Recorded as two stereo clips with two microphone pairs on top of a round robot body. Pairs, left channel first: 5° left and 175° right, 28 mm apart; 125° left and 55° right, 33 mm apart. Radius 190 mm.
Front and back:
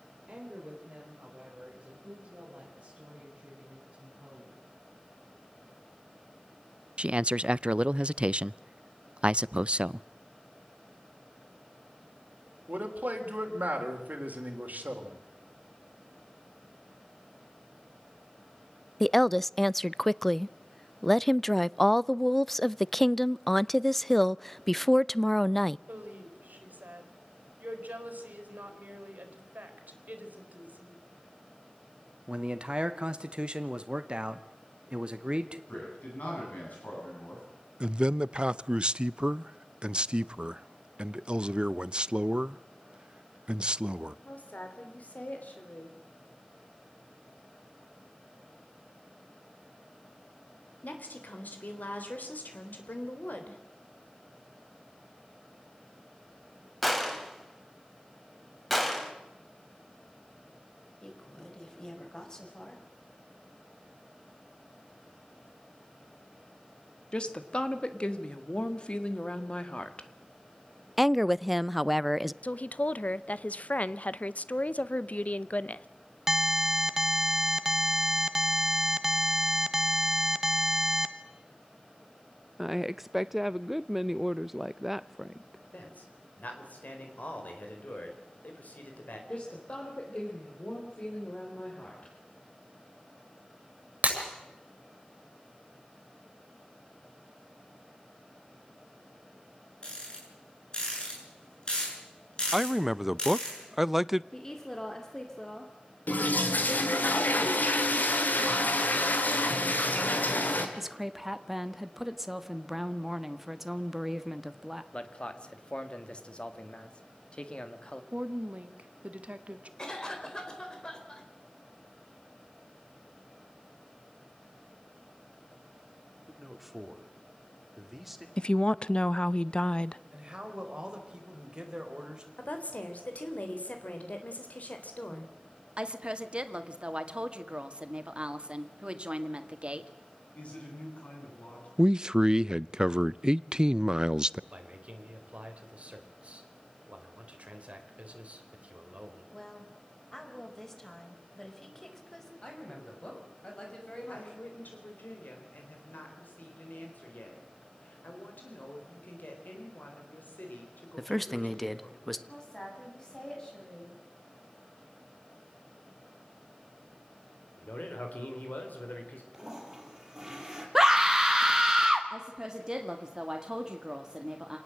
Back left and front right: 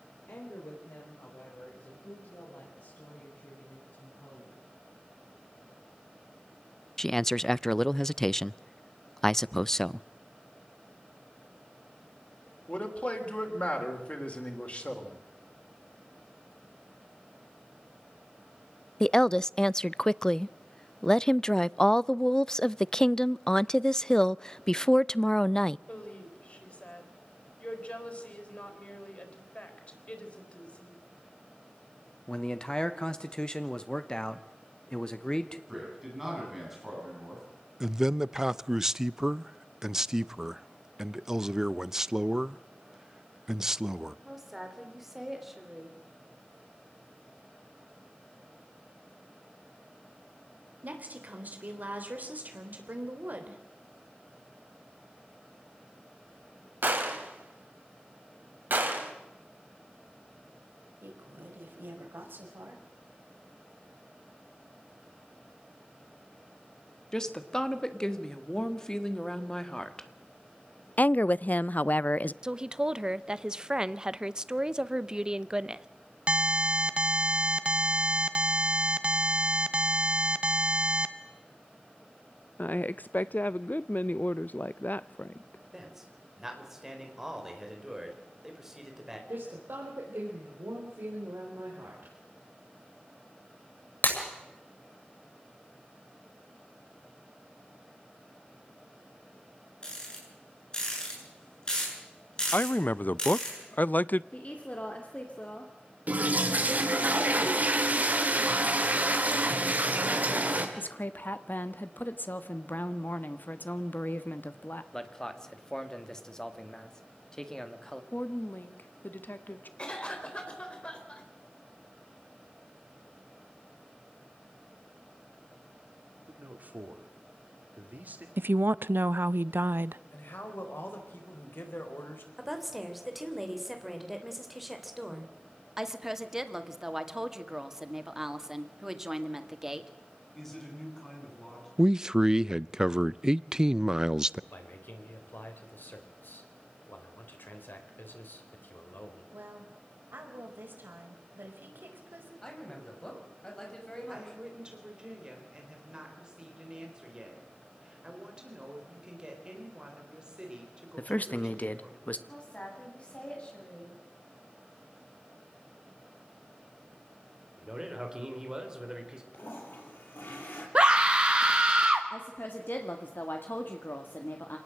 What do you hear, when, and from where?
0.3 s a woman speaking: 125° left, 4 m; by 4.8 s 140° left, 8 m
7.0 s a man speaking: 165° right, 0.6 m
12.7 s a man speaking: 175° left, 3.5 m
19.0 s a woman speaking: 95° left, 0.5 m
25.9 s a woman speaking: straight behind, 4 m
32.3 s a man speaking: 175° left, 1.2 m
35.7 s a man speaking: 30° left, 9.5 m
37.8 s a man speaking: 130° right, 0.6 m
44.2 s a woman speaking: 30° left, 4 m
50.8 s a woman speaking: 10° right, 3.5 m
56.8 s a gunshot: 80° right, 2.5 m
61.0 s a woman speaking: 60° right, 5.5 m
67.1 s a woman speaking: 60° left, 1.9 m
71.0 s a woman speaking: 105° left, 0.5 m
72.4 s a woman speaking: 15° left, 1.0 m
76.3 s an alarm: 110° right, 1.4 m
82.6 s a woman speaking: 110° left, 0.5 m
85.7 s a man speaking: 25° left, 5 m
89.3 s a woman speaking: 40° right, 5 m
94.0 s breaking glass: 155° left, 7.5 m
99.8 s a rattle: 60° left, 9 m
102.5 s a man speaking: 110° left, 0.6 m
104.3 s a woman speaking: 75° left, 2.5 m
106.1 s a toilet flushing: 10° right, 1.8 m
110.8 s a woman speaking: 105° left, 1.4 m
114.9 s a man speaking: 55° left, 2 m
118.1 s a woman speaking: 150° left, 2 m
119.8 s a cough: 70° left, 4.5 m
126.3 s a man speaking: 95° right, 2 m
128.4 s a woman speaking: 50° right, 0.7 m
130.1 s a man speaking: 125° left, 4.5 m
132.4 s a woman speaking: 35° left, 3 m
135.8 s a woman speaking: 130° right, 2.5 m
140.3 s a man speaking: 45° left, 7.5 m
141.8 s a man speaking: 125° right, 0.6 m
144.5 s a man speaking: 145° left, 4 m
149.3 s a woman speaking: 70° right, 5 m
152.4 s a man speaking: 60° left, 5.5 m
154.1 s a woman speaking: 15° left, 4.5 m
161.0 s a man speaking: 95° left, 1.5 m
162.3 s a woman speaking: 70° left, 8.5 m
167.6 s a man speaking: 20° left, 4.5 m
169.3 s a toilet flushing: 110° left, 4.5 m
170.8 s a scream: 105° right, 1.6 m
172.1 s a woman speaking: 120° left, 2 m